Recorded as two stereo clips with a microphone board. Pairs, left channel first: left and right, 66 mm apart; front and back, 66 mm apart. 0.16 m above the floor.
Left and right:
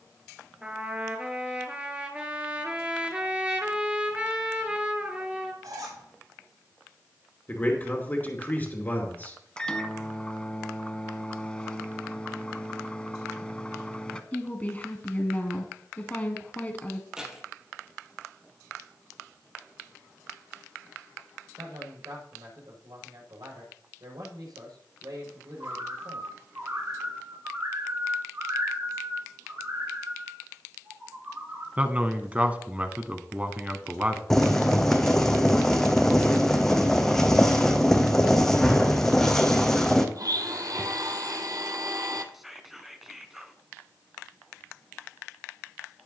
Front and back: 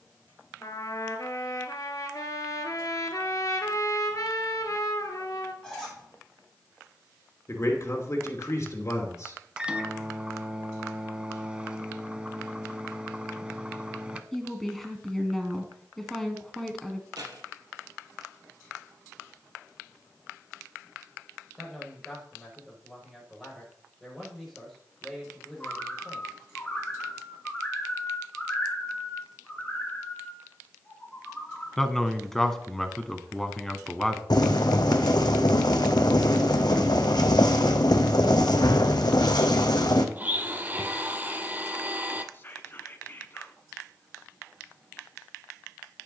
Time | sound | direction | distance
0.6 | a trumpet | 20° right | 1.9 m
5.6 | a squeak | 80° right | 6.5 m
7.5 | a man speaking | 30° left | 2.5 m
9.6 | a microwave | 135° left | 0.8 m
14.3 | a woman speaking | 80° left | 1.3 m
17.2 | keys jangling | 170° right | 2.5 m
21.6 | a man speaking | 85° right | 7 m
25.6 | a bird | 70° right | 3 m
31.8 | a man speaking | 75° right | 1.0 m
34.3 | boiling | 5° left | 1.5 m
40.1 | a blender | 115° right | 1.2 m
42.3 | whispering | 5° right | 1.4 m